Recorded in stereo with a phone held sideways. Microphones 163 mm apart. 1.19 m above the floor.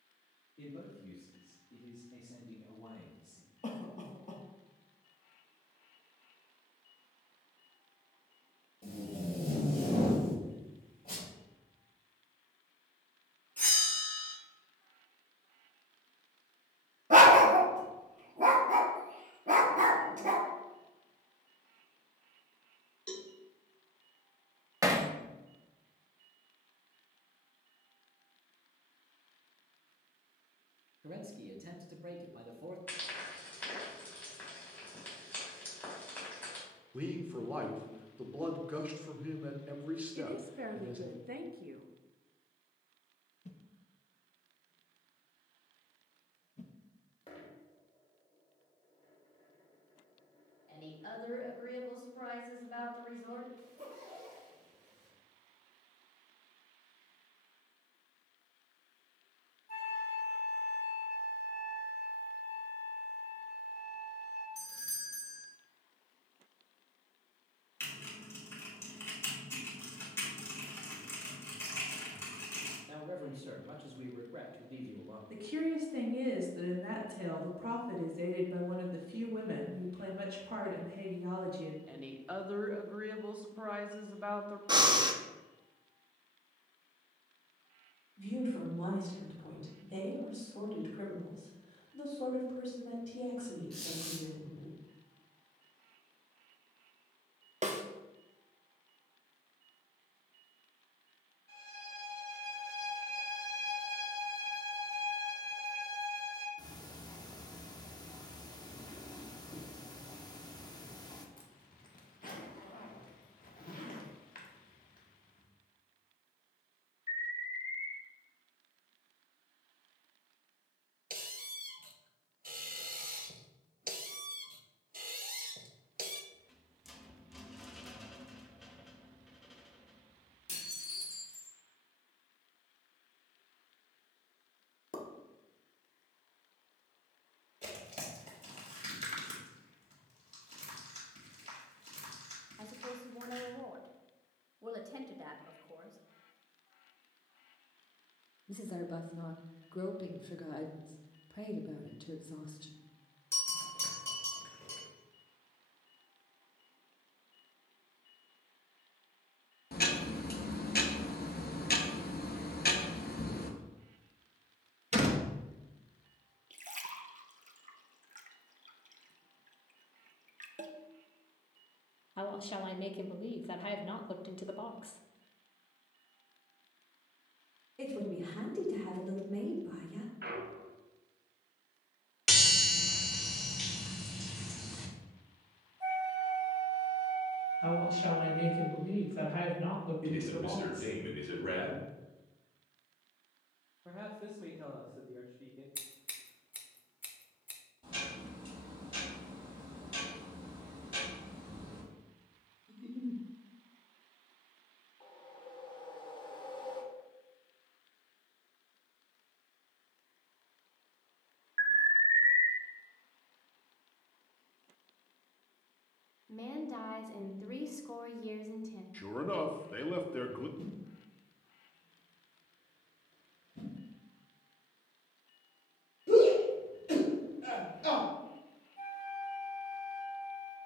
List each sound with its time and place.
0.6 s a man speaking: 75° left (ahead or behind), 2.0 m; by 3.5 s 10° left (ahead or behind), 2.5 m
3.6 s a cough: 50° left (ahead or behind), 1.3 m
8.8 s tape being pulled: 60° left (ahead or behind), 2.5 m
13.6 s a bell: 10° left (ahead or behind), 2 m
17.1 s a dog barking: 50° right (ahead or behind), 0.8 m
23.1 s a cowbell: 5° left (ahead or behind), 1.0 m
24.8 s hammering: 20° right (ahead or behind), 0.8 m
31.0 s a man speaking: 65° right (ahead or behind), 0.8 m
32.9 s frying: 10° left (ahead or behind), 2.5 m
36.9 s a man speaking: 10° right (ahead or behind), 1.2 m
40.1 s a woman speaking: 65° right (ahead or behind), 0.7 m
43.5 s a whoosh: 45° left (ahead or behind), 0.7 m
47.3 s a dropped coin: 45° left (ahead or behind), 2.0 m
50.7 s a woman speaking: 60° left (ahead or behind), 2.5 m
53.6 s a zipper: 50° right (ahead or behind), 2.5 m
59.7 s a flute: 60° left (ahead or behind), 2.5 m
64.5 s a doorbell: 20° right (ahead or behind), 2.5 m
67.8 s typing on a keyboard: 15° left (ahead or behind), 1.9 m
72.9 s a man speaking: 40° right (ahead or behind), 1.6 m
75.3 s a woman speaking: 75° right (ahead or behind), 1.3 m
81.9 s a woman speaking: 10° right (ahead or behind), 0.9 m
84.7 s breathing: 25° right (ahead or behind), 0.6 m
88.2 s a woman speaking: 45° left (ahead or behind), 2.5 m
93.7 s a squeak: 5° left (ahead or behind), 3.5 m
97.6 s a snare drum: 45° right (ahead or behind), 0.7 m
101.5 s a violin: 75° left (ahead or behind), 3 m
106.6 s ticking: 25° left (ahead or behind), 0.8 m
111.4 s a zipper: 60° left (ahead or behind), 1.2 m
117.1 s an alarm: 55° left (ahead or behind), 3 m
121.1 s a squeak: 60° right (ahead or behind), 0.7 m
126.3 s a rattle: centre (ahead or behind), 0.7 m
130.5 s dishes clattering: 40° left (ahead or behind), 2 m
134.9 s a pop: 55° left (ahead or behind), 1.0 m
137.6 s tearing paper: 45° right (ahead or behind), 1.9 m
142.6 s a woman speaking: 20° right (ahead or behind), 1.1 m
148.5 s a woman speaking: 30° left (ahead or behind), 0.9 m
153.3 s a bell: 15° left (ahead or behind), 2.5 m
159.7 s ticking: 70° left (ahead or behind), 0.7 m
164.9 s a door slam: 45° right (ahead or behind), 1.1 m
166.5 s a splash: 50° right (ahead or behind), 0.6 m
172.2 s a woman speaking: 35° left (ahead or behind), 0.7 m
177.8 s a woman speaking: 5° right (ahead or behind), 1.6 m
180.2 s a clunk: 85° right, 0.5 m
182.3 s a chime: centre (ahead or behind), 1.4 m
185.8 s a flute: 25° right (ahead or behind), 2.5 m
187.6 s a woman speaking: 75° left (ahead or behind), 3.5 m
190.0 s a man speaking: 85° left, 2 m
193.8 s a man speaking: 15° right (ahead or behind), 1.1 m
195.8 s scissors: 10° right (ahead or behind), 1.0 m
197.8 s ticking: 35° right (ahead or behind), 3 m
202.7 s a giggle: 5° right (ahead or behind), 1.5 m
205.0 s a whoosh: 30° left (ahead or behind), 0.7 m
211.6 s an alarm: 45° right (ahead or behind), 1.0 m
216.3 s a woman speaking: 20° left (ahead or behind), 1.0 m
218.9 s a man speaking: 10° left (ahead or behind), 0.7 m
220.6 s a whoosh: 55° left (ahead or behind), 3 m
226.1 s a shout: 80° left, 2.5 m
228.8 s a flute: 60° left (ahead or behind), 3 m